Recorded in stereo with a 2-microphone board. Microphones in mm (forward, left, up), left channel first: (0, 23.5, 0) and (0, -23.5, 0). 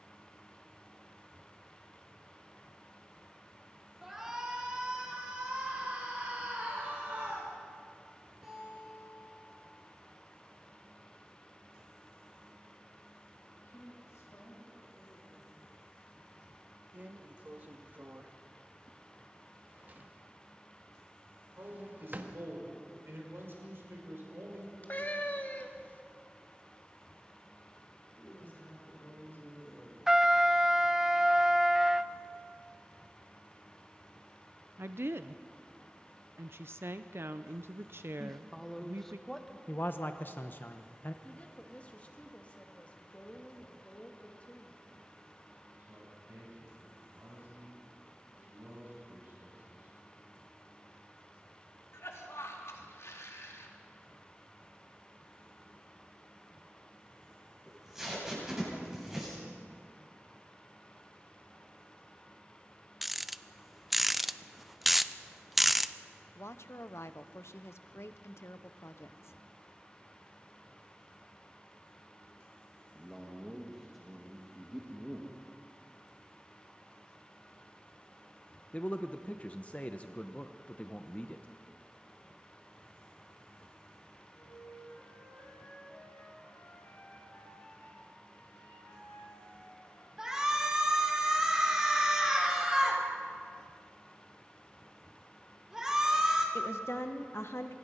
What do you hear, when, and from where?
4.0 s a shout: 10° right (ahead or behind), 3.5 m; by 7.5 s 30° right (ahead or behind), 5.5 m
8.4 s a guitar: 10° right (ahead or behind), 9.5 m
13.5 s a woman speaking: 80° left, 3 m
16.9 s a drawer: 40° right (ahead or behind), 1.2 m
21.6 s a man speaking: 55° right (ahead or behind), 5.5 m
24.8 s a cat meowing: 40° left (ahead or behind), 1.7 m
28.1 s a woman speaking: 40° left (ahead or behind), 5.5 m
30.1 s a trumpet: 10° right (ahead or behind), 0.7 m
34.8 s a woman speaking: 55° right (ahead or behind), 0.6 m
38.2 s a woman speaking: 10° left (ahead or behind), 1.6 m
39.7 s a man speaking: 45° left (ahead or behind), 1.0 m
41.2 s a woman speaking: 30° left (ahead or behind), 2 m
45.8 s a man speaking: 45° right (ahead or behind), 9.5 m
51.9 s a cough: 75° left (ahead or behind), 3.5 m
57.6 s tape being pulled: 5° right (ahead or behind), 9.5 m
63.0 s a rattle: 5° right (ahead or behind), 0.5 m
66.3 s a woman speaking: 70° left (ahead or behind), 0.8 m
73.0 s a man speaking: centre (ahead or behind), 2 m
78.7 s a man speaking: 30° left (ahead or behind), 0.8 m
84.3 s a flute: 75° left (ahead or behind), 8 m
90.2 s a shout: 15° right (ahead or behind), 5.5 m
96.5 s a woman speaking: 65° left (ahead or behind), 1.1 m